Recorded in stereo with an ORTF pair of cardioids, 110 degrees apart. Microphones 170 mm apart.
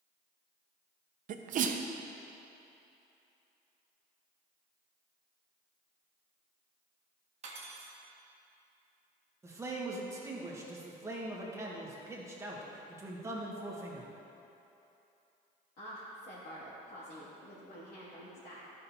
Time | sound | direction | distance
1.3 | a sneeze | 50° right | 0.8 m
7.4 | cutlery clinking | 45° right | 1.3 m
9.4 | a man speaking | 15° right | 1.5 m
15.8 | a woman speaking | 65° left | 2.5 m